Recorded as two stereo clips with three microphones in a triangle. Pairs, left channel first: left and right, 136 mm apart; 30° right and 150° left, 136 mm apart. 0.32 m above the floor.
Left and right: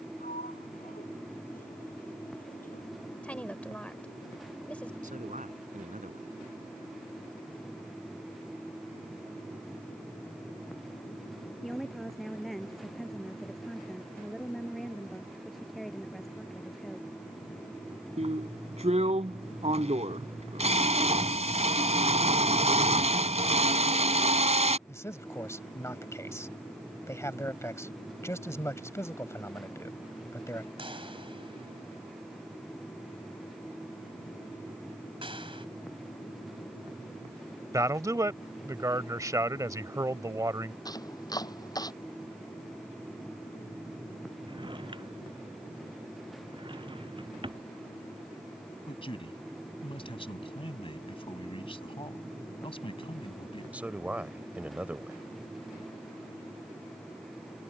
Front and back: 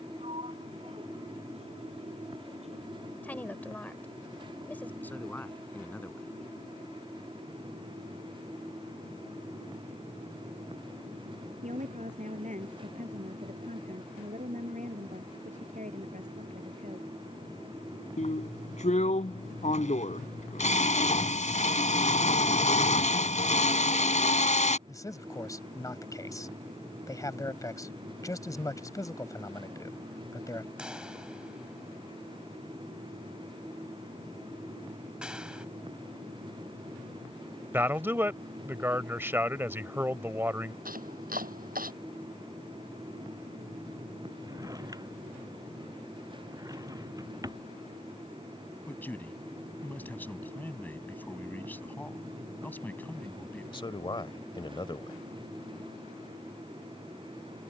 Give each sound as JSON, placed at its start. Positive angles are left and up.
{"t": 0.2, "sound": "a sliding door", "azimuth_deg": 110}
{"t": 3.2, "sound": "a woman speaking", "azimuth_deg": 25}
{"t": 5.0, "sound": "a man speaking", "azimuth_deg": -105}
{"t": 11.6, "sound": "a woman speaking", "azimuth_deg": 180}
{"t": 18.2, "sound": "a drill", "azimuth_deg": -55}
{"t": 24.9, "sound": "a man speaking", "azimuth_deg": 25}
{"t": 30.8, "sound": "a pop", "azimuth_deg": -130}
{"t": 37.7, "sound": "a man speaking", "azimuth_deg": -140}
{"t": 40.9, "sound": "chopping", "azimuth_deg": 155}
{"t": 44.4, "sound": "a drawer", "azimuth_deg": -145}
{"t": 48.9, "sound": "a man speaking", "azimuth_deg": 45}
{"t": 53.7, "sound": "a man speaking", "azimuth_deg": -15}